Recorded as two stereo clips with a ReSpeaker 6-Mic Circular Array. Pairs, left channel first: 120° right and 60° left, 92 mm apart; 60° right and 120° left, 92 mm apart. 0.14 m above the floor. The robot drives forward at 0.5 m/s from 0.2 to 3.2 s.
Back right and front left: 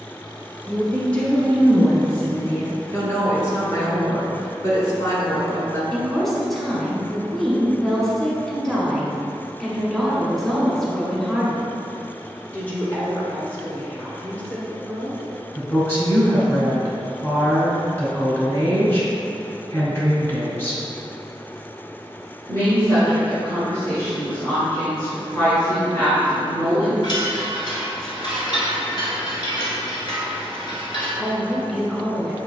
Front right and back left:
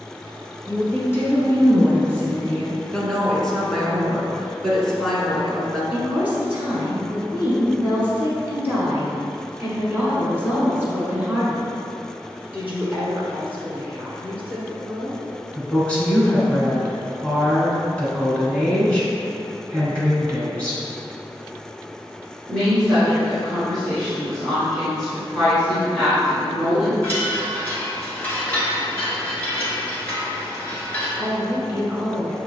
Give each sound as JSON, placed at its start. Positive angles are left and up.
{"t": 0.7, "sound": "a woman speaking", "azimuth_deg": -50, "distance_m": 1.6}
{"t": 2.9, "sound": "a woman speaking", "azimuth_deg": -135, "distance_m": 1.3}
{"t": 5.9, "sound": "a woman speaking", "azimuth_deg": 155, "distance_m": 1.2}
{"t": 12.5, "sound": "a woman speaking", "azimuth_deg": 180, "distance_m": 1.3}
{"t": 15.6, "sound": "a woman speaking", "azimuth_deg": -120, "distance_m": 1.6}
{"t": 22.5, "sound": "a woman speaking", "azimuth_deg": -145, "distance_m": 1.8}
{"t": 27.0, "sound": "a chime", "azimuth_deg": -130, "distance_m": 1.4}
{"t": 31.2, "sound": "a woman speaking", "azimuth_deg": 170, "distance_m": 1.2}